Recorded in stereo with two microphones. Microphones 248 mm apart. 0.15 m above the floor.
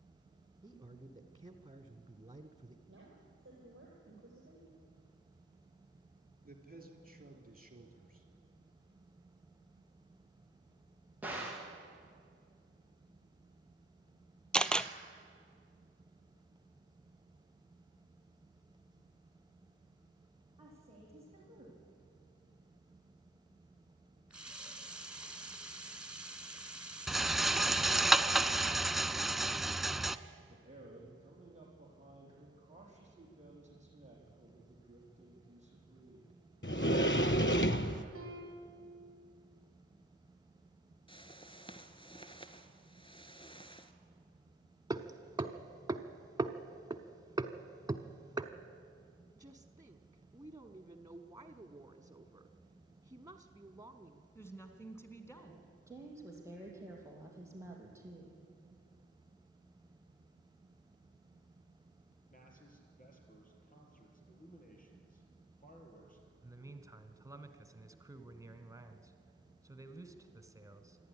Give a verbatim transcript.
He argued that campfires would be lighted for the... No, said they were inclusivity. The peasant shrugged his shoulders. I say it is the mood. The Arab, coming up behind her, cautiously bends its neck over the drifting piece of reed. Just think, we don't even know why the war is over. He must be longing. There's nothing to be done. James was very careful of his mother, too. Masses, vespers, concerts, illuminations, fireworks. In the meantime, Telemachus and his crew were nearing land, so they loosed the sails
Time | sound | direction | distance
0.6 | a man speaking | 20° right (ahead or behind) | 1.2 m
2.9 | a woman speaking | 50° right (ahead or behind) | 5 m
6.4 | a man speaking | 35° right (ahead or behind) | 3 m
11.2 | a gunshot | 5° right (ahead or behind) | 5 m
14.5 | a camera shutter | 5° left (ahead or behind) | 0.7 m
20.6 | a woman speaking | 25° right (ahead or behind) | 8.5 m
24.3 | a running tap | 5° right (ahead or behind) | 1.2 m
27.1 | a rattle | centre (ahead or behind) | 0.5 m
30.5 | a man speaking | 30° right (ahead or behind) | 5.5 m
36.6 | a sliding door | 50° left (ahead or behind) | 0.7 m
38.1 | a piano | 60° right (ahead or behind) | 3.5 m
41.1 | a whoosh | 20° left (ahead or behind) | 1.0 m
44.9 | hammering | 15° right (ahead or behind) | 0.9 m
49.4 | a woman speaking | 15° right (ahead or behind) | 1.0 m
54.4 | a woman speaking | 10° left (ahead or behind) | 1.8 m
55.9 | a woman speaking | 10° right (ahead or behind) | 5 m
62.3 | a man speaking | 35° left (ahead or behind) | 3.5 m
66.4 | a man speaking | 15° right (ahead or behind) | 1.3 m